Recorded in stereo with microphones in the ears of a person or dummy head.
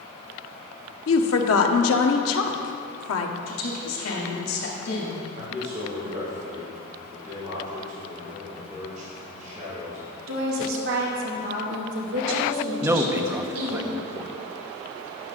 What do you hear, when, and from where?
1.1 s a woman speaking: 80° left, 0.8 m
3.5 s a woman speaking: 75° left (ahead or behind), 2.5 m
5.4 s a man speaking: 40° right (ahead or behind), 2.5 m
10.3 s a woman speaking: 75° right (ahead or behind), 2 m
12.8 s a man speaking: 15° right (ahead or behind), 0.6 m